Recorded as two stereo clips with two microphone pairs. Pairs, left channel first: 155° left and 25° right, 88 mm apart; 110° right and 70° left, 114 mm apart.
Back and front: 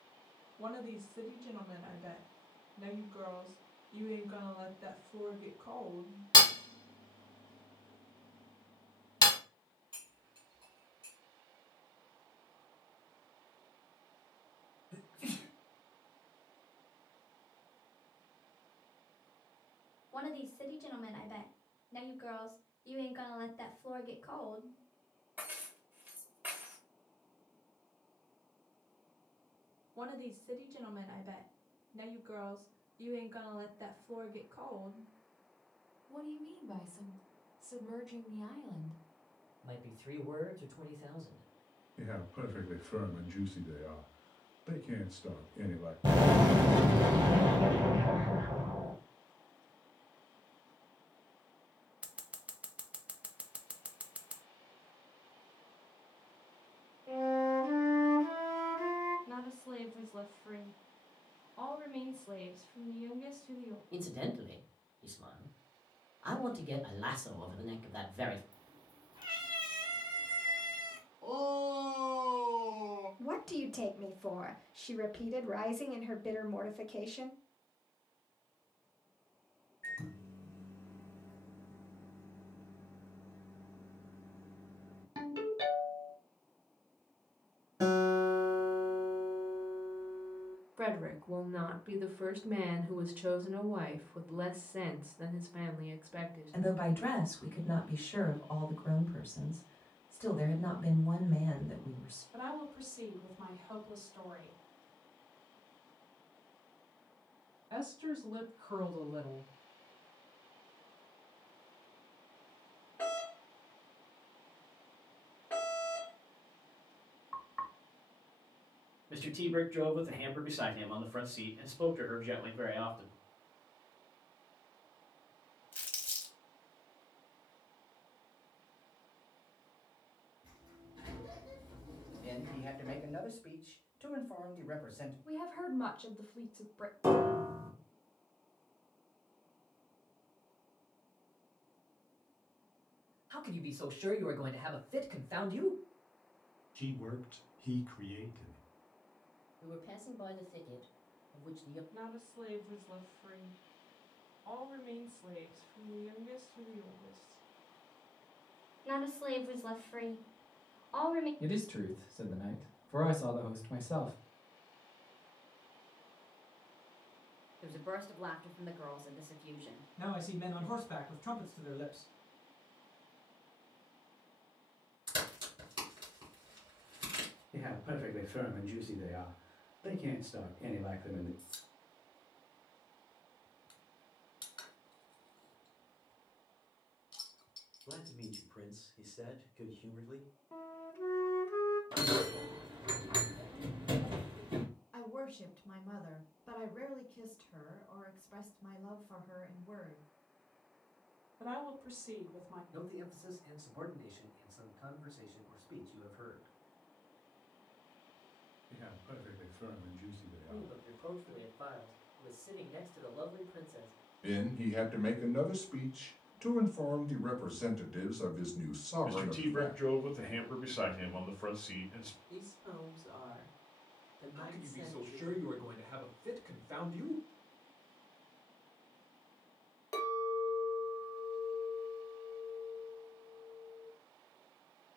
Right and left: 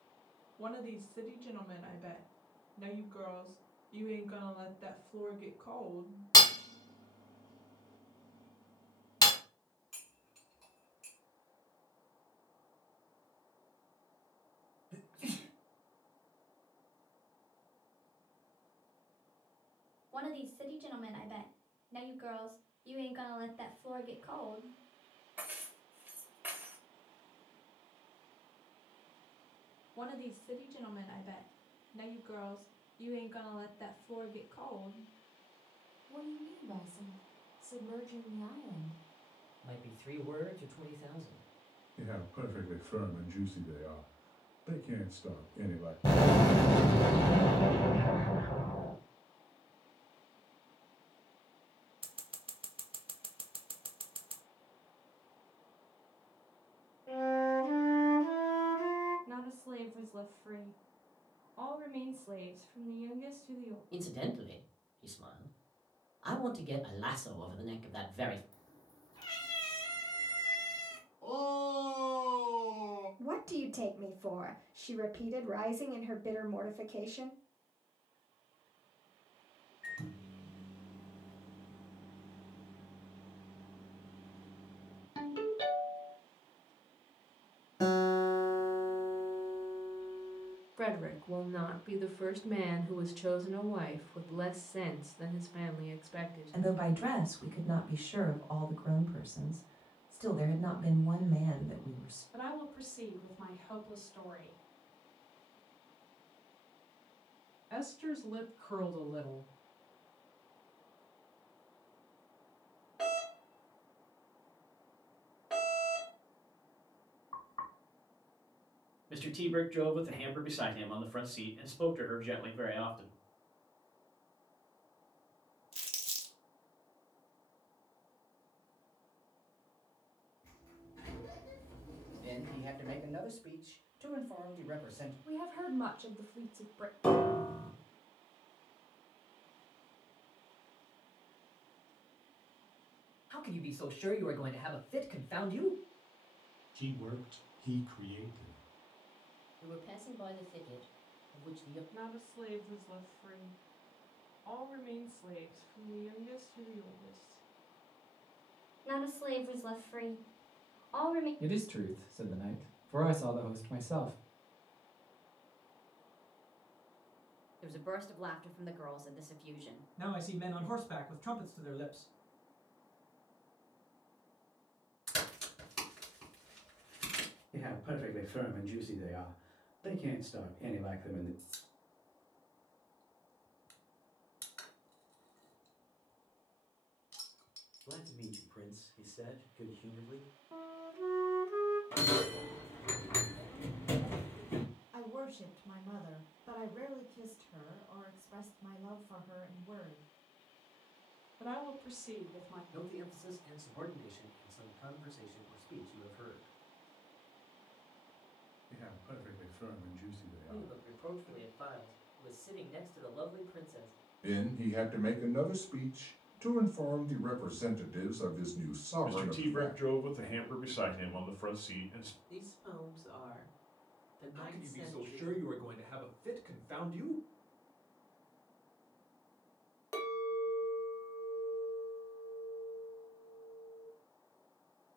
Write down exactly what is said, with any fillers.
One of these city gentlemen, I bet. Now you girls, you ain't gonna let that floor get cold. One of these city gentlemen, I bet. Now you girls, you ain't gonna let that floor get cold. One of these city gentlemen, I bet. Now you girls, you ain't gonna let that floor get cold. What do you mean by some submerging the island? Might be three words or twenty thousand. You know how perfectly firm and juicy they are. They can't start anyway. Not a slave was left free. All remain slaves, from the youngest to the old. Incidentally, he smiled, I want to get a lasso over the neck of that very... Oh! What do you take me for? She repeated, rising in her bitter mortification. Frederick will not be the first man who has chosen a wife with less sense than his family expected. And though by dress we could not be sure of all the grown persons, still there had not been one man that we were... But I will proceed with my hopeless story. Esther's lip curled a little. Mister T-Brick drove with the hamper beside him on the front seat and spoke to her gently very often. Then he had to make another speech to inform the representative. We have heard much of the fleets of Britain. How can you be so sure you are going to have a fit, confound you? He worked, he created. We were passing by the thicket, of which the... Not a slave was left free. All remained slaves, from the youngest to the oldest. Not a slave was left free. All remained... It is truth, said the knight, for I saw the host myself. There was a burst of laughter from the girls at this effusion. Now I see men on horseback with trumpets to their lips. Yeah, how perfectly firm and juicy they are. They can't start any like them in the... Glad to meet you, Prince, he said, good-humoredly. I worshipped my mother, but I rarely kissed her or expressed my love for her in word. But I will proceed with my... Note the emphasis and subordination in some conversation or speech you have heard. Yeah, perfectly firm and juicy they are. He looked reproachfully at Files, who was sitting next to the lovely princess. Then he had to make another speech to inform the representatives of his new sovereign. Mister T-Brick drove with the hamper beside him on the front seat and... These poems are... The How can you be so sure you are going to have a fit, confound you?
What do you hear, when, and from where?
0.6 s a woman speaking: 35° right, 2.5 m
6.3 s hammering: 165° right, 0.6 m
9.9 s cutlery clinking: 15° right, 2 m
14.9 s a sneeze: 120° left, 0.9 m
20.1 s a woman speaking: 135° left, 1.4 m
25.4 s keys jangling: 15° left, 0.7 m
29.9 s a woman speaking: 55° right, 2.0 m
36.1 s a woman speaking: 55° left, 1.3 m
39.6 s a man speaking: straight ahead, 1.8 m
42.0 s a man speaking: 60° left, 1.2 m
46.0 s an explosion: 55° right, 1.4 m
52.0 s scissors: 45° left, 0.6 m
57.1 s a flute: 55° right, 1.0 m
59.3 s a woman speaking: 95° left, 0.9 m
63.9 s a man speaking: 15° right, 1.3 m
68.5 s a cat meowing: 55° right, 0.9 m
71.2 s a shout: 40° right, 2.5 m
73.2 s a woman speaking: 65° left, 0.9 m
79.8 s a microwave: 140° left, 1.3 m
85.2 s a ringtone: 55° right, 1.5 m
87.8 s a guitar: 55° right, 2 m
90.8 s a woman speaking: 10° right, 0.8 m
96.5 s a woman speaking: 120° left, 1.7 m
102.3 s a woman speaking: 30° right, 2.5 m
107.7 s a woman speaking: 15° right, 2 m
113.0 s a doorbell: 150° left, 1.3 m
117.3 s knocking: 120° right, 0.8 m
119.1 s a man speaking: 15° right, 1.0 m
125.7 s crumpling: 90° left, 1.0 m
130.4 s a sliding door: 45° right, 2.5 m
132.2 s a man speaking: 90° left, 1.7 m
135.2 s a woman speaking: 95° left, 0.9 m
137.0 s a piano: 30° right, 0.9 m
143.3 s a man speaking: 40° right, 2 m
146.8 s a man speaking: 90° left, 1.2 m
149.6 s a woman speaking: 165° left, 1.4 m
151.9 s a woman speaking: 5° right, 2 m
158.8 s a woman speaking: 145° right, 1.1 m
161.4 s a man speaking: 120° left, 0.9 m
167.6 s a woman speaking: 10° right, 0.9 m
170.0 s a man speaking: 175° left, 1.8 m
175.1 s a crack: 20° right, 2.5 m
177.5 s a man speaking: 25° right, 1.5 m
181.4 s a pop: straight behind, 1.1 m
187.9 s a man speaking: 135° right, 1.0 m
190.5 s a flute: 115° left, 0.6 m
191.9 s a bell: 40° right, 1.0 m
194.9 s a woman speaking: 100° left, 1.1 m
201.4 s a woman speaking: 10° right, 1.2 m
202.7 s a man speaking: 20° right, 2.5 m
208.7 s a man speaking: 20° right, 1.2 m
210.3 s a man speaking: 15° right, 2.5 m
214.2 s a man speaking: 55° left, 1.2 m
219.0 s a man speaking: 135° right, 1.1 m
222.3 s a woman speaking: 25° right, 2.5 m
224.3 s a man speaking: 5° left, 1.7 m
229.9 s a clink: 165° right, 0.8 m